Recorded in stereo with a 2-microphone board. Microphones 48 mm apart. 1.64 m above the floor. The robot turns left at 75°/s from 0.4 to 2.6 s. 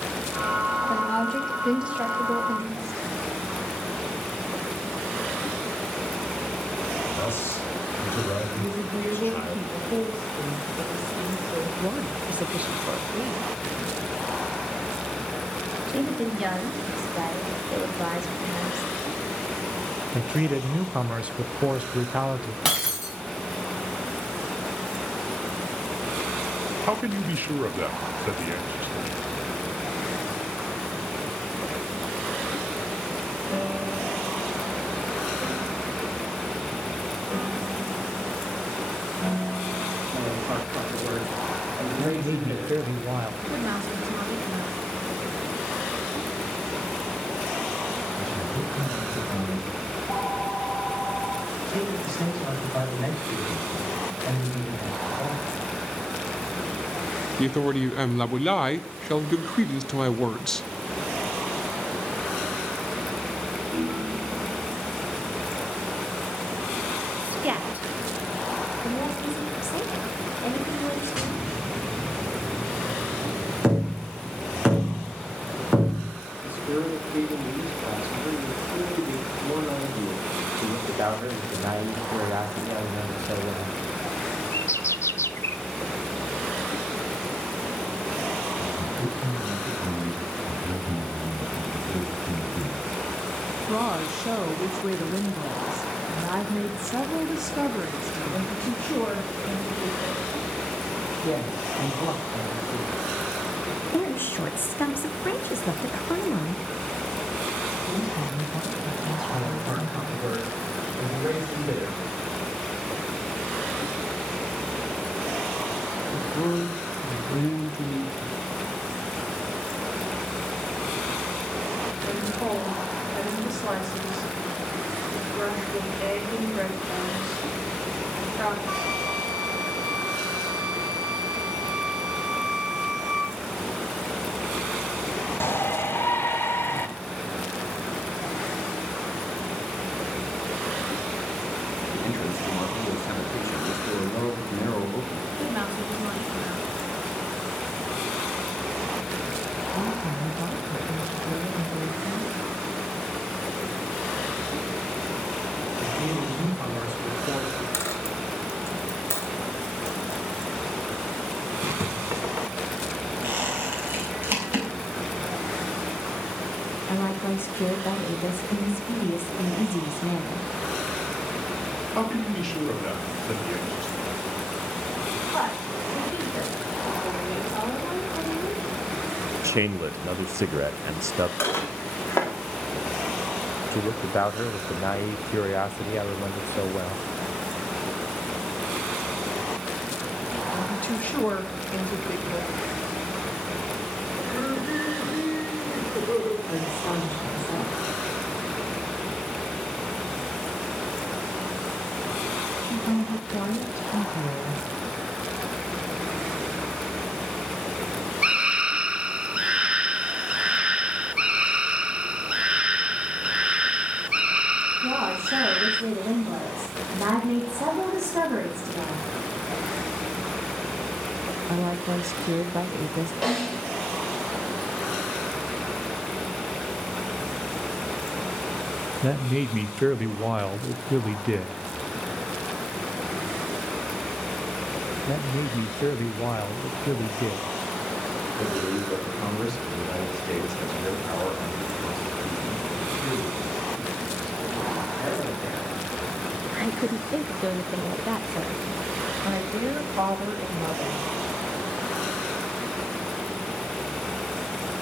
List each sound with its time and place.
0.9 s a woman speaking: 50° left, 3 m; by 3.0 s 75° right, 3 m
7.1 s a man speaking: 50° left (ahead or behind), 3 m
8.6 s a woman speaking: 25° right (ahead or behind), 2.5 m
11.8 s a woman speaking: 30° right (ahead or behind), 0.8 m
15.9 s a woman speaking: 10° right (ahead or behind), 3 m
20.1 s a man speaking: 25° right (ahead or behind), 0.7 m
22.6 s breaking glass: 5° right (ahead or behind), 5 m
26.9 s a man speaking: 35° right (ahead or behind), 0.8 m
33.5 s a piano: 10° right (ahead or behind), 3.5 m
40.1 s a man speaking: 45° right (ahead or behind), 3.5 m
42.0 s a man speaking: 60° right (ahead or behind), 1.2 m
43.4 s a woman speaking: 75° right (ahead or behind), 2.5 m
48.2 s a man speaking: 5° left (ahead or behind), 6.5 m
49.9 s a phone ringing: 5° left (ahead or behind), 5.5 m
51.7 s a man speaking: 15° left (ahead or behind), 8.5 m
57.4 s a man speaking: 10° left (ahead or behind), 0.6 m
63.7 s a ringtone: 40° right (ahead or behind), 3 m
67.2 s a woman speaking: 35° right (ahead or behind), 1.0 m
68.8 s a woman speaking: 55° left (ahead or behind), 3 m
71.2 s tapping: 15° right (ahead or behind), 7 m
76.4 s a man speaking: 35° right (ahead or behind), 3.5 m
80.6 s a man speaking: 85° right, 2 m
84.5 s a bird: 65° left (ahead or behind), 0.5 m
88.6 s a man speaking: 50° right (ahead or behind), 6.5 m
93.7 s a woman speaking: 10° right (ahead or behind), 1.0 m
98.3 s a woman speaking: 30° left (ahead or behind), 3 m
101.2 s a man speaking: 75° left (ahead or behind), 2.5 m
103.9 s a woman speaking: 45° left (ahead or behind), 1.2 m
107.8 s a woman speaking: 10° right (ahead or behind), 8 m
109.3 s a man speaking: 60° right (ahead or behind), 5 m
116.1 s a man speaking: 70° left (ahead or behind), 1.8 m
122.0 s a woman speaking: 5° right (ahead or behind), 6 m
128.7 s a flute: centre (ahead or behind), 9 m
135.4 s a shout: 50° left (ahead or behind), 1.4 m
141.9 s a man speaking: 85° left, 2 m
145.3 s a woman speaking: 35° right (ahead or behind), 1.6 m
149.8 s a woman speaking: 40° right (ahead or behind), 1.9 m
155.8 s a man speaking: 40° right (ahead or behind), 3 m
157.7 s a dropped coin: 60° left (ahead or behind), 3 m
161.6 s writing: 60° right (ahead or behind), 2.0 m
163.2 s a squeak: 40° right (ahead or behind), 5 m
166.9 s a woman speaking: 50° left (ahead or behind), 1.7 m
171.9 s a man speaking: centre (ahead or behind), 4.5 m
175.3 s a woman speaking: 45° left (ahead or behind), 5.5 m
179.4 s a man speaking: 75° right (ahead or behind), 0.5 m
181.4 s dishes clattering: 60° left (ahead or behind), 3 m
183.7 s a man speaking: 55° left (ahead or behind), 0.7 m
190.5 s a woman speaking: 35° left (ahead or behind), 2.0 m
194.2 s laughter: 10° left (ahead or behind), 5 m
196.5 s a woman speaking: 45° left (ahead or behind), 5.5 m
202.6 s a woman speaking: 75° left (ahead or behind), 1.6 m
208.2 s a scream: 20° right (ahead or behind), 1.0 m
214.8 s a woman speaking: 50° right (ahead or behind), 4.5 m
221.5 s a woman speaking: 75° right (ahead or behind), 1.1 m
223.2 s a snare drum: 5° left (ahead or behind), 6.5 m
229.0 s a man speaking: 5° right (ahead or behind), 0.7 m
235.1 s a man speaking: 75° left (ahead or behind), 0.6 m
238.4 s a man speaking: 10° left (ahead or behind), 6 m
245.0 s a man speaking: 10° left (ahead or behind), 4.5 m
246.5 s a woman speaking: 15° right (ahead or behind), 0.6 m
249.2 s a woman speaking: 85° right, 3 m